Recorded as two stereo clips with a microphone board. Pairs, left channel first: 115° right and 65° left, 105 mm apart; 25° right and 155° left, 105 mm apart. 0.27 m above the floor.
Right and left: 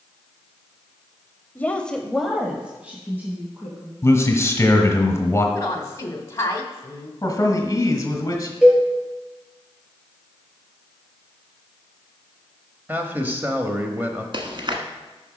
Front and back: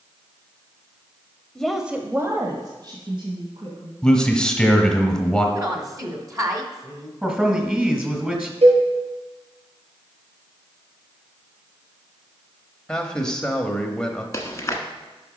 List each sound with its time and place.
1.6 s a woman speaking: 90° right, 0.9 m; by 3.9 s 135° left, 2 m
4.0 s a man speaking: 100° right, 1.3 m
5.5 s a woman speaking: 165° right, 1.5 m
7.2 s a man speaking: 135° right, 1.7 m
8.6 s a cowbell: 150° left, 4.5 m
12.9 s a man speaking: 45° left, 1.0 m
14.3 s chewing: 35° left, 1.2 m